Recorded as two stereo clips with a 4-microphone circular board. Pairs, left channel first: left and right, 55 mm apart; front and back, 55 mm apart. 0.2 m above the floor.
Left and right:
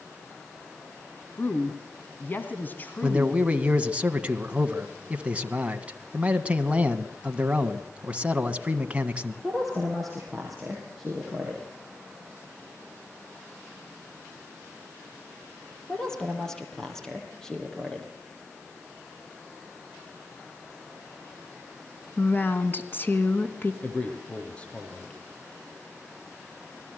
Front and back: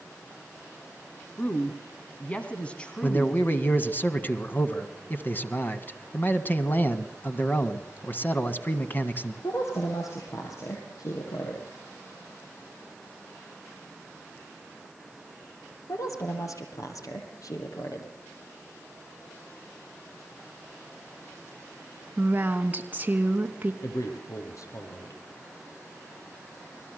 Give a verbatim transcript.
True. Yes, it is true. When their weary years of servitude were over, if they survived, they might obtain land of their own, or settle as free mechanics in... What else did Alexis Placer, he reported? What else but a mustard plaster, she reported. Round two... Be- Agreed.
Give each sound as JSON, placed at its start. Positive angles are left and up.
{"t": 1.4, "sound": "a woman speaking", "azimuth_deg": 55, "distance_m": 2.5}
{"t": 3.0, "sound": "a man speaking", "azimuth_deg": -30, "distance_m": 1.6}
{"t": 9.4, "sound": "a woman speaking", "azimuth_deg": 0, "distance_m": 6.0}
{"t": 15.9, "sound": "a woman speaking", "azimuth_deg": 10, "distance_m": 5.0}
{"t": 22.2, "sound": "a woman speaking", "azimuth_deg": 130, "distance_m": 2.5}
{"t": 23.8, "sound": "a man speaking", "azimuth_deg": 20, "distance_m": 6.5}